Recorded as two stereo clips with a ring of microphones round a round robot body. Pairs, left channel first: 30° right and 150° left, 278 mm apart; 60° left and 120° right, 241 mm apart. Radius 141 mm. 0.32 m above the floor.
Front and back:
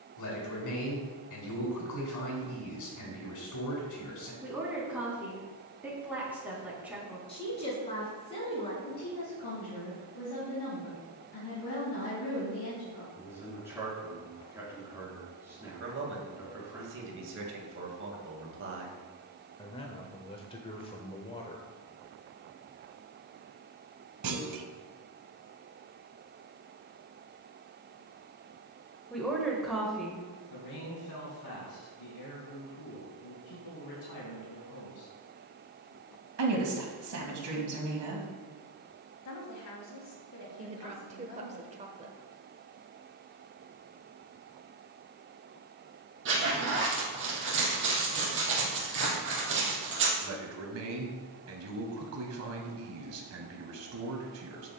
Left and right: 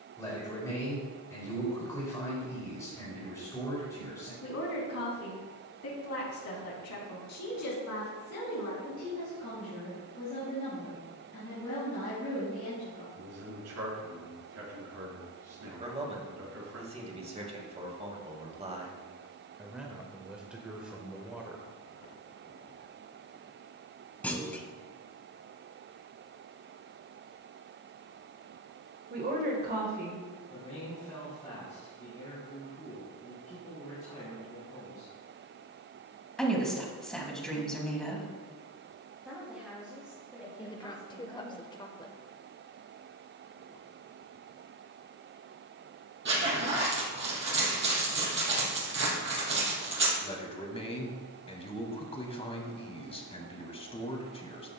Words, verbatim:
Let it remain, and you will quickly find ease and be restored to your sense. We ordered coffee, big black stuff like truffle. She just laughed silly like when Tina's conjurer was on the number and had well nigh ruined the intercom. It was in the chart room when Captain Carter For a snapped. moment, The he reference. seemed to be searching for a formidable reply. I ran up and lifted her from the water. We ordered coffee. The rain fell fast, the air grew cool, and people retired to their homes. I knew the stuff that savage dreams are made of. Some of the houses where the You could drop two cups of chocolate. Let it remain, and you will quickly find ease and be restored to your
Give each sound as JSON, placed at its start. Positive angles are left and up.
{"t": 0.2, "sound": "a man speaking", "azimuth_deg": -20, "distance_m": 4.0}
{"t": 4.4, "sound": "a woman speaking", "azimuth_deg": 65, "distance_m": 3.5}
{"t": 7.3, "sound": "a woman speaking", "azimuth_deg": 40, "distance_m": 3.5}
{"t": 8.8, "sound": "a woman speaking", "azimuth_deg": 0, "distance_m": 3.0}
{"t": 13.2, "sound": "a man speaking", "azimuth_deg": -130, "distance_m": 4.0}
{"t": 15.8, "sound": "a man speaking", "azimuth_deg": 180, "distance_m": 2.0}
{"t": 19.6, "sound": "a man speaking", "azimuth_deg": -40, "distance_m": 0.9}
{"t": 24.2, "sound": "a clunk", "azimuth_deg": 145, "distance_m": 1.2}
{"t": 29.1, "sound": "a woman speaking", "azimuth_deg": -120, "distance_m": 1.6}
{"t": 30.5, "sound": "a man speaking", "azimuth_deg": -15, "distance_m": 3.0}
{"t": 36.4, "sound": "a woman speaking", "azimuth_deg": 145, "distance_m": 2.5}
{"t": 39.2, "sound": "a woman speaking", "azimuth_deg": -35, "distance_m": 2.5}
{"t": 40.6, "sound": "a woman speaking", "azimuth_deg": 110, "distance_m": 0.9}
{"t": 46.2, "sound": "a zipper", "azimuth_deg": -160, "distance_m": 3.5}
{"t": 50.2, "sound": "a man speaking", "azimuth_deg": 125, "distance_m": 1.9}